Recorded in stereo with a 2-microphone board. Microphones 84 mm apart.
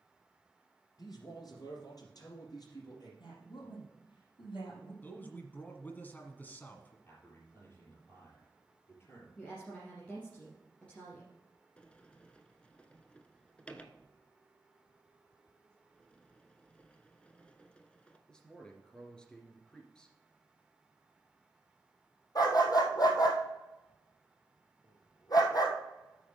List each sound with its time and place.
1.0 s a man speaking: 50° left (ahead or behind), 3.5 m
3.2 s a woman speaking: 75° left (ahead or behind), 5.5 m
5.0 s a man speaking: 25° left (ahead or behind), 1.4 m
7.0 s a man speaking: 25° left (ahead or behind), 3.5 m
9.4 s a woman speaking: 15° left (ahead or behind), 2.5 m
11.8 s a sliding door: 15° left (ahead or behind), 0.7 m
18.3 s a man speaking: 10° left (ahead or behind), 2 m
22.4 s a dog barking: 50° left (ahead or behind), 1.7 m